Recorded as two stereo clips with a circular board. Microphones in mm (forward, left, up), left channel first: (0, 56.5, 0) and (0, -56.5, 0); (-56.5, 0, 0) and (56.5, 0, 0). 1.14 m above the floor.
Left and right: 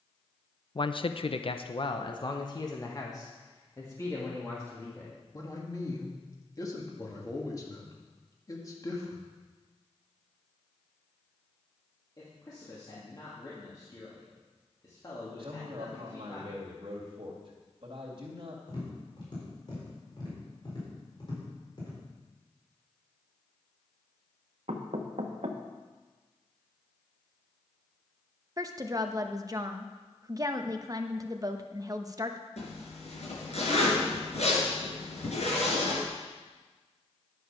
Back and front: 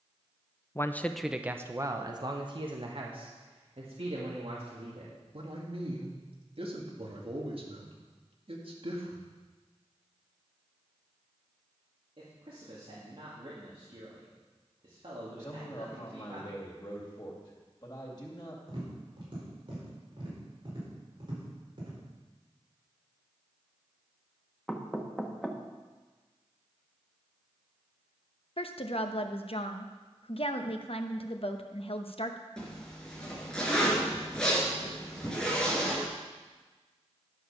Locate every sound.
0.8 s a man speaking: 125° left, 0.6 m; by 5.1 s 25° left, 2.5 m
5.3 s a man speaking: 35° left, 2 m
12.2 s a man speaking: 35° left, 2.5 m
15.4 s a man speaking: 130° right, 2.5 m
18.7 s tapping: 45° left, 4.5 m
24.7 s knocking: 90° right, 1.0 m
28.6 s a woman speaking: 145° right, 0.9 m
32.6 s a zipper: 95° left, 3.5 m